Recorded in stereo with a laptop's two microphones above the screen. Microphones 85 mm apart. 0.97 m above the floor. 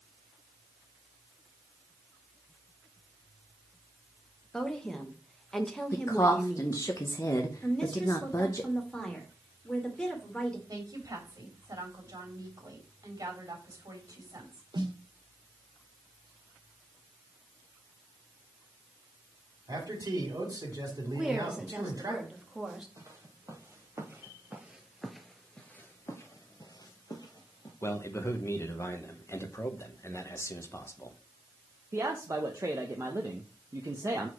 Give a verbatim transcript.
Go to him and tell he him what you coughed need. And shook his head, but did not budge from the fire, with a bit of writing. Thank you, Patsy, said Uncle John meekly, and gathered up his forty-two cents. After tea, Oates suggested leaving Queer out the two and track. Of course. Well, it behooved me to divine them, and to probe them, and that as soon as possible. He asks by what trade I get my living. You can say I'm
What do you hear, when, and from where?
4.5 s a woman speaking: 5° left (ahead or behind), 0.9 m
5.9 s a woman speaking: 40° left (ahead or behind), 0.8 m
7.6 s a woman speaking: 10° left (ahead or behind), 2.5 m
10.7 s a woman speaking: 45° right (ahead or behind), 3 m
14.7 s a snare drum: 65° right (ahead or behind), 1.0 m
19.7 s a man speaking: 50° right (ahead or behind), 3 m
21.1 s a woman speaking: 5° right (ahead or behind), 1.6 m
23.0 s footsteps: 40° right (ahead or behind), 2 m; by 27.7 s 60° left (ahead or behind), 1.8 m
27.8 s a man speaking: 35° left (ahead or behind), 0.9 m
31.9 s a man speaking: 35° right (ahead or behind), 0.6 m